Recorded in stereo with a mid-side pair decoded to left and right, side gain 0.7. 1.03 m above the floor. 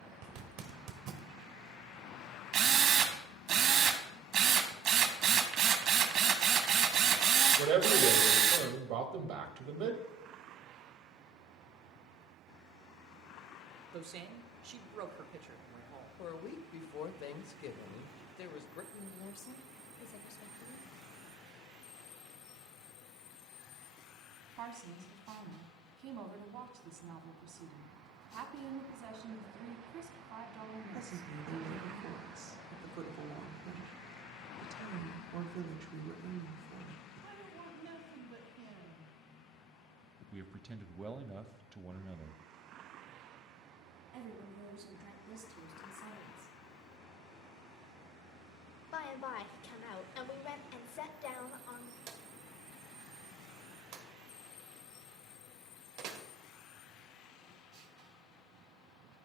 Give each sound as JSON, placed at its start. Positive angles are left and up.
{"t": 0.2, "sound": "a zipper", "azimuth_deg": -60, "distance_m": 1.3}
{"t": 2.5, "sound": "a drill", "azimuth_deg": -55, "distance_m": 1.3}
{"t": 7.6, "sound": "a man speaking", "azimuth_deg": -70, "distance_m": 1.7}
{"t": 13.9, "sound": "a man speaking", "azimuth_deg": -60, "distance_m": 0.9}
{"t": 16.2, "sound": "a woman speaking", "azimuth_deg": 60, "distance_m": 0.9}
{"t": 18.9, "sound": "a woman speaking", "azimuth_deg": 70, "distance_m": 1.1}
{"t": 24.6, "sound": "a woman speaking", "azimuth_deg": -65, "distance_m": 1.8}
{"t": 30.9, "sound": "a woman speaking", "azimuth_deg": -65, "distance_m": 0.9}
{"t": 37.2, "sound": "a woman speaking", "azimuth_deg": -70, "distance_m": 2.0}
{"t": 40.3, "sound": "a man speaking", "azimuth_deg": -25, "distance_m": 0.8}
{"t": 44.1, "sound": "a woman speaking", "azimuth_deg": -65, "distance_m": 1.7}
{"t": 48.9, "sound": "a woman speaking", "azimuth_deg": 60, "distance_m": 0.8}
{"t": 52.1, "sound": "a drawer", "azimuth_deg": -70, "distance_m": 1.5}